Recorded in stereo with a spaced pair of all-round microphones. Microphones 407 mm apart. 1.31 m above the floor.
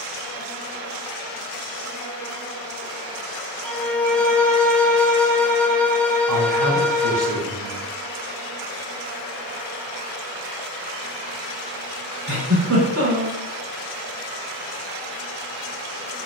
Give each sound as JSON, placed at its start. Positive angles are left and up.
{"t": 3.6, "sound": "a violin", "side_deg": 5, "distance_m": 1.2}
{"t": 6.3, "sound": "a man speaking", "side_deg": -60, "distance_m": 3.0}
{"t": 12.3, "sound": "a giggle", "side_deg": -40, "distance_m": 3.0}